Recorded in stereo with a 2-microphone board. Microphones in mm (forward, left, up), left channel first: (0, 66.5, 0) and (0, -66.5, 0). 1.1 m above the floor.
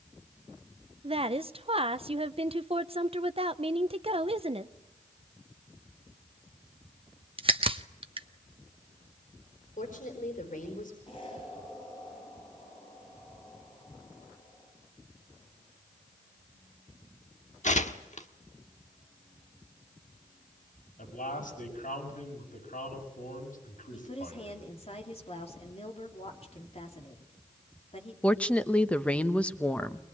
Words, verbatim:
That is twice you have been to Fort Sumter without meaning to go, isn't it? Fortunately, the rain was... At last, they crowned him with the crown of thorns and crucified him. He put his hand inside his blouse, and Milburn watched him fascinated. But he... Fortunately, the rain was warm.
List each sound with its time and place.
1.0 s a woman speaking: 45° right (ahead or behind), 0.8 m
7.4 s a crack: 45° right (ahead or behind), 0.8 m
9.8 s a woman speaking: 80° left, 4.5 m
11.1 s an explosion: 40° left (ahead or behind), 9 m
17.6 s tearing paper: 65° left (ahead or behind), 1.2 m
21.0 s a man speaking: 80° left, 6.5 m
23.9 s a woman speaking: 50° left (ahead or behind), 3 m
28.2 s a woman speaking: 10° left (ahead or behind), 1.1 m